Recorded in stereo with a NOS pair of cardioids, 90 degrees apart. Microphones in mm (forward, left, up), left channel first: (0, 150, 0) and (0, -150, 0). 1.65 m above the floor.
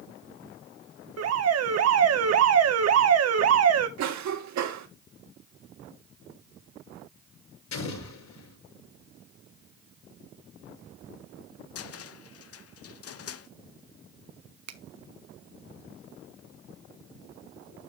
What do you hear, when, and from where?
1.2 s an alarm: 60° right, 1.6 m
4.0 s a cough: 65° right, 2.5 m
7.7 s an explosion: 65° left, 6 m
11.8 s a cupboard door: 50° left, 0.9 m
14.7 s a finger snap: 60° right, 1.2 m